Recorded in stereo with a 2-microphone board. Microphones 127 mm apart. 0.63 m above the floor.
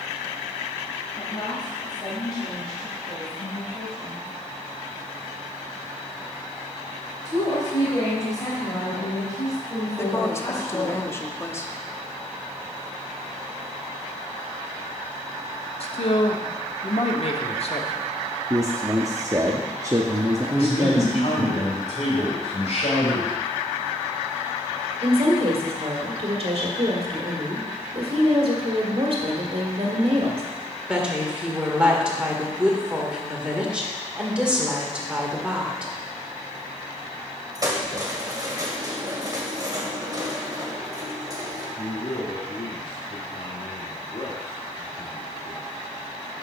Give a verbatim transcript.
At last, sudden change took place in her fortune. Two or three grains of sandalwood in a teaspoonful of water. Still, you might make an exception. This once said, children was the only place counted on the tables and shouted. In some cases, however, to which I shall hereafter allude, the females appeared more splendidly than the males. Better if he were liked by the good folk in the village and disliked by the bad. You will at least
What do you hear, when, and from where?
1.2 s a woman speaking: 40° left (ahead or behind), 2.5 m; by 4.3 s 25° left (ahead or behind), 5 m
7.2 s a woman speaking: 25° left (ahead or behind), 3.5 m
10.0 s a woman speaking: 20° left (ahead or behind), 0.8 m
15.8 s a man speaking: 50° left (ahead or behind), 1.0 m
18.5 s a man speaking: 25° right (ahead or behind), 0.7 m
20.5 s a man speaking: 60° left (ahead or behind), 3 m
25.0 s a woman speaking: 45° right (ahead or behind), 1.7 m
30.9 s a woman speaking: 10° right (ahead or behind), 1.7 m
37.5 s keys jangling: 30° right (ahead or behind), 1.7 m
41.8 s a man speaking: 45° left (ahead or behind), 1.2 m